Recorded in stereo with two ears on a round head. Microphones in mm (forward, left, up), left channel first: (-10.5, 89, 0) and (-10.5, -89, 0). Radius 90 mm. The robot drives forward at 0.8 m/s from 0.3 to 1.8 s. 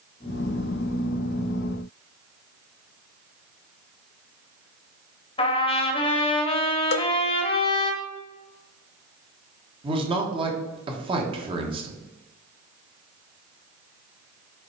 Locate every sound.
5.4 s a trumpet: 30° left (ahead or behind), 1.2 m
6.9 s a bell: 50° left (ahead or behind), 0.5 m
9.8 s a man speaking: 25° right (ahead or behind), 1.5 m